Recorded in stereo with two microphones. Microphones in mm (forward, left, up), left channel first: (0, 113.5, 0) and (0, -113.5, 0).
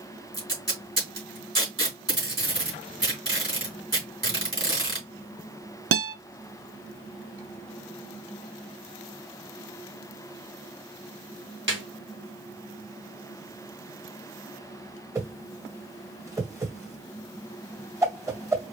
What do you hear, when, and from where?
0.3 s tape being pulled: 55° right (ahead or behind), 3.5 m
5.9 s a guitar: 80° right, 0.6 m
11.7 s a snare drum: 60° right (ahead or behind), 1.7 m
15.2 s a whoosh: 15° right (ahead or behind), 1.7 m